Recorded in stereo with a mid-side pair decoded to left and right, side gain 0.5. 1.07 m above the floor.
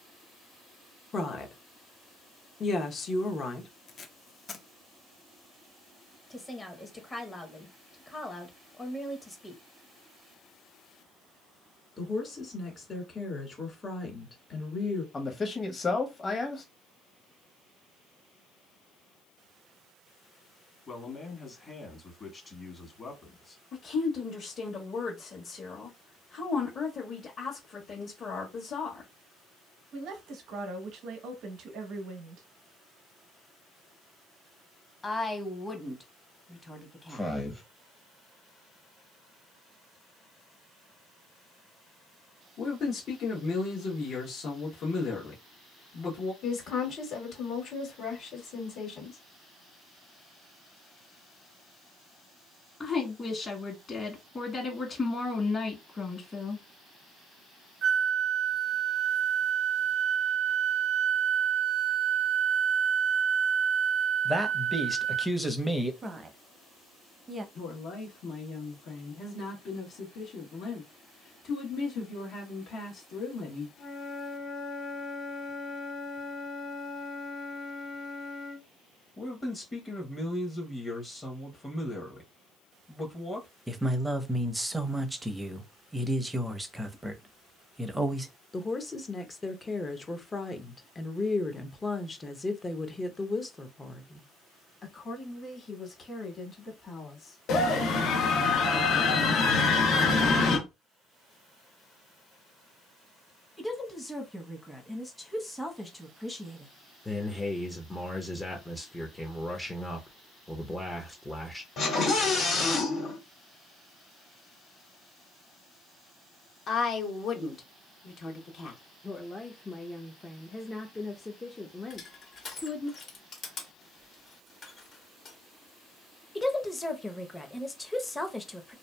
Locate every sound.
1.1 s a woman speaking: 45° left, 0.8 m
3.9 s tape being pulled: 40° left, 0.6 m
6.3 s a woman speaking: 25° left, 0.9 m
12.0 s a woman speaking: 40° left, 1.6 m
15.1 s a man speaking: 35° left, 1.1 m
20.9 s a man speaking: 35° left, 1.3 m
23.7 s a woman speaking: 45° left, 1.3 m
29.9 s a woman speaking: 65° right, 0.8 m
35.0 s a woman speaking: 25° left, 1.0 m
37.1 s a man speaking: straight ahead, 0.7 m
42.6 s a man speaking: 60° left, 1.0 m
46.4 s a woman speaking: 60° left, 1.6 m
52.8 s a woman speaking: 35° left, 1.4 m
57.8 s a flute: 50° right, 0.6 m
64.2 s a man speaking: 5° left, 0.7 m
66.0 s a woman speaking: 30° right, 0.7 m
67.5 s a woman speaking: 70° left, 1.1 m
73.8 s a flute: 55° left, 1.3 m
79.2 s a man speaking: 25° left, 0.9 m
83.7 s a man speaking: 10° right, 0.7 m
88.5 s a woman speaking: 25° left, 0.7 m
94.8 s a woman speaking: 40° left, 1.5 m
97.5 s a scream: 65° left, 0.9 m
103.6 s a woman speaking: 5° left, 0.8 m
107.0 s a man speaking: 15° left, 0.6 m
111.8 s a scream: 65° left, 1.6 m
116.7 s a woman speaking: 50° left, 0.9 m
119.0 s a woman speaking: 20° left, 0.6 m
121.9 s crushing: 50° left, 1.3 m
126.3 s a woman speaking: 15° left, 0.7 m